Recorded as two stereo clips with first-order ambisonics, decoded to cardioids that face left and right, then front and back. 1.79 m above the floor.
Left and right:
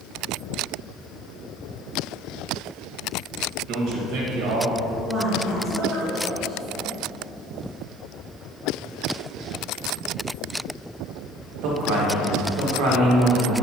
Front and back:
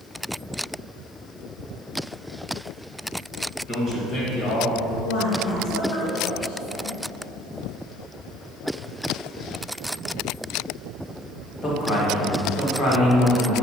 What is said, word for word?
Don't you think y'all? Why, that's so good, she said. Stop crying. Stop crying.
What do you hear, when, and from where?
3.7 s a man speaking: 70° right, 1.7 m
5.0 s a woman speaking: 5° right, 0.8 m
11.6 s a man speaking: 60° right, 1.6 m